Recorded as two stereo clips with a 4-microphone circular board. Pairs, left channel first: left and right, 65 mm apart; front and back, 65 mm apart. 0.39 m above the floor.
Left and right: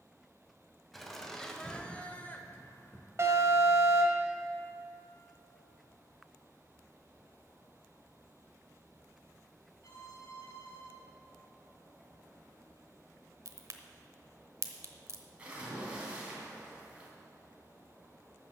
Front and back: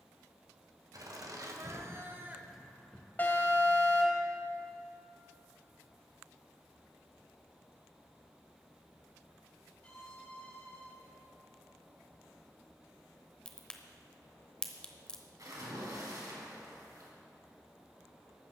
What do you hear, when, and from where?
0.9 s laughter: straight behind, 2 m; by 3.1 s 60° left, 1.1 m
3.2 s an alarm: 55° right, 1.6 m
9.8 s a violin: 70° left, 1.7 m
13.4 s a crack: 70° right, 0.9 m
15.4 s a splash: 160° right, 3 m